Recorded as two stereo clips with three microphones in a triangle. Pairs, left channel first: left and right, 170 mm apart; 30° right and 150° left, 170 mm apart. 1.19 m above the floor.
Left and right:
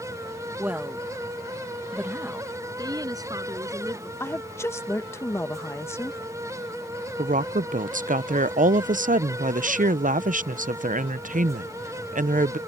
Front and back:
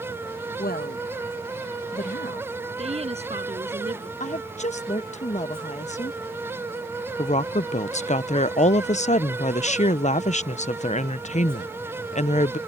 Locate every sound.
0.6 s a woman speaking: 10° right
2.8 s a woman speaking: 160° right
4.2 s a woman speaking: 15° left
7.2 s a woman speaking: 70° right